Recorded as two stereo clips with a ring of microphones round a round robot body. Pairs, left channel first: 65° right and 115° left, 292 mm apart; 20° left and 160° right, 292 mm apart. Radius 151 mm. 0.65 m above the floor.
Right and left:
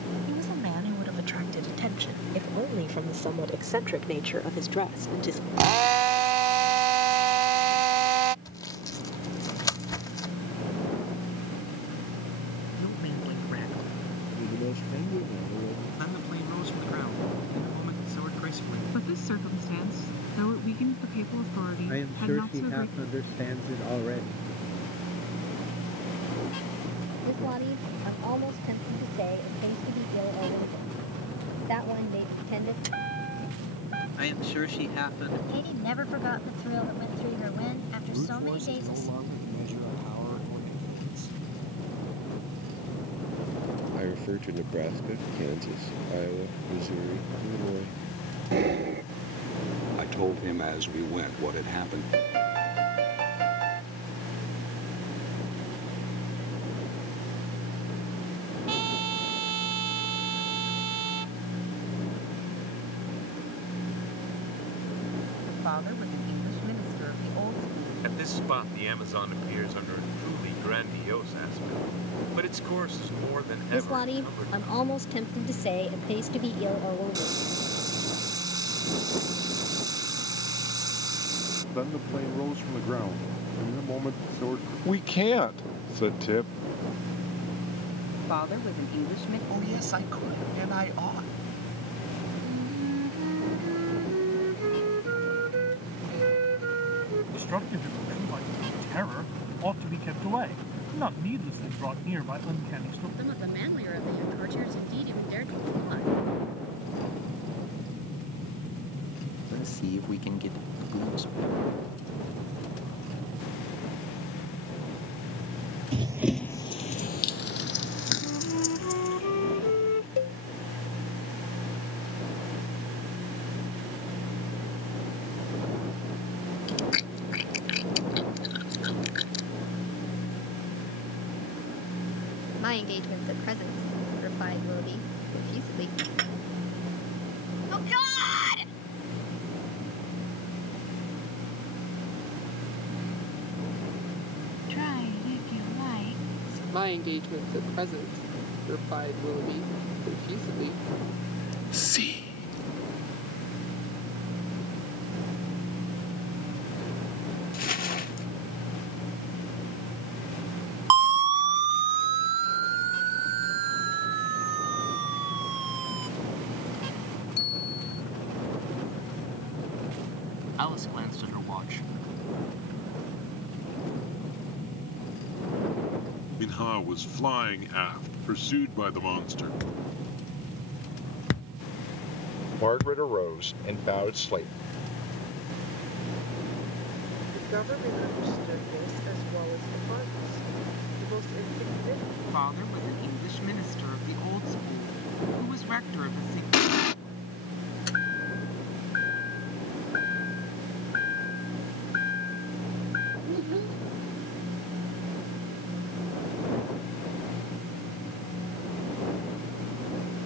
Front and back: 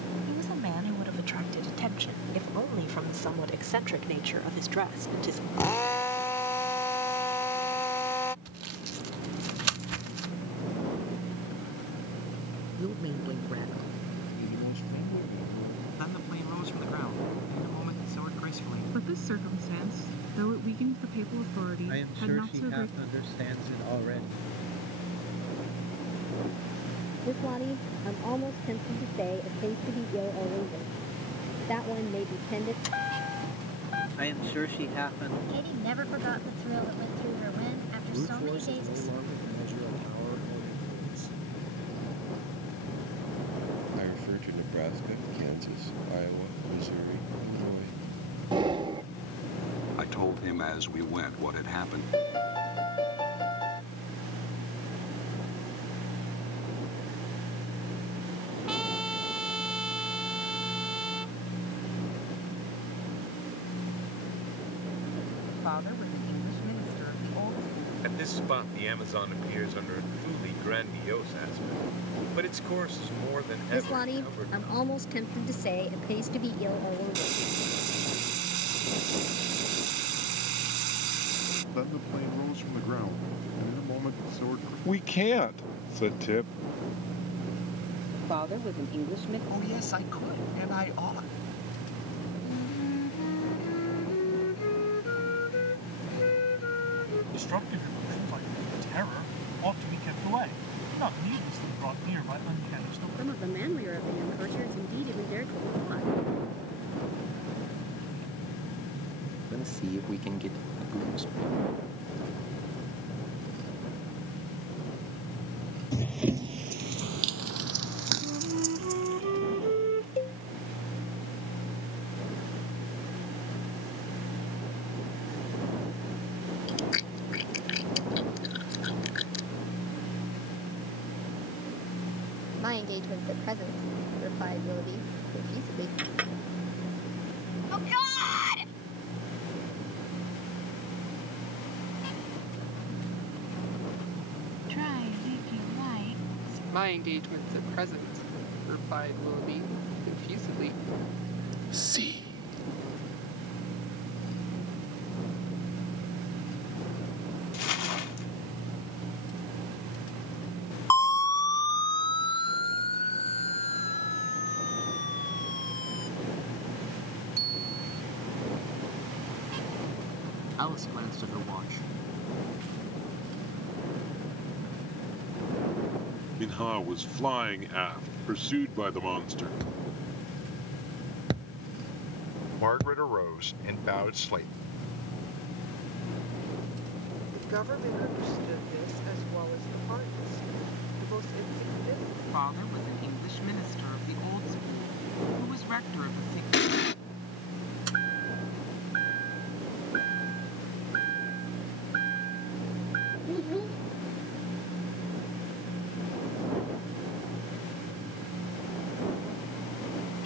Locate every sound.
0.3 s a woman speaking: 155° left; by 5.5 s 115° right
5.6 s a drill: 105° left
8.4 s sawing: 145° right
12.8 s a man speaking: 80° right
14.3 s a man speaking: 10° right
16.0 s a man speaking: 15° right
18.9 s a woman speaking: 110° right
21.9 s a man speaking: 150° right
27.2 s a woman speaking: 110° left
32.8 s a chime: 50° left
34.2 s a man speaking: 60° right
35.5 s a woman speaking: 110° right
38.1 s a man speaking: 150° left
44.0 s a man speaking: 175° left
48.5 s breathing: 135° left
50.0 s a man speaking: 45° left
52.1 s a piano: 95° left
58.7 s a trumpet: 115° left
65.5 s a woman speaking: 65° left
68.0 s a man speaking: 150° left
73.7 s a woman speaking: 10° right
77.2 s frying: 170° right
81.7 s a man speaking: 15° left
84.8 s a man speaking: 15° right
88.1 s a woman speaking: 90° right
89.5 s a woman speaking: 65° left
92.4 s a flute: 65° left
97.3 s a man speaking: 165° right
103.2 s a woman speaking: 120° left
109.5 s a man speaking: 70° right
115.9 s running footsteps: 75° left; by 119.2 s 120° right
118.2 s a flute: 110° right
120.2 s a cowbell: 45° right
126.7 s chewing: 25° right
132.6 s a woman speaking: 85° right
136.0 s a clink: 115° left
137.7 s a shout: 15° right
144.7 s a woman speaking: 115° right
146.7 s a woman speaking: 175° right
151.4 s whispering: 85° right
157.5 s crumpling: 5° right
160.9 s a siren: 105° left; by 166.1 s 85° left
167.4 s a bicycle bell: 110° right
170.6 s a man speaking: 125° left
176.4 s a man speaking: 70° right
179.6 s a thud: 90° right
182.6 s a man speaking: 5° left
187.3 s a woman speaking: 165° left
192.2 s a woman speaking: 20° right
196.5 s an explosion: 30° right
197.9 s a chime: 130° right
203.3 s a child speaking: 110° left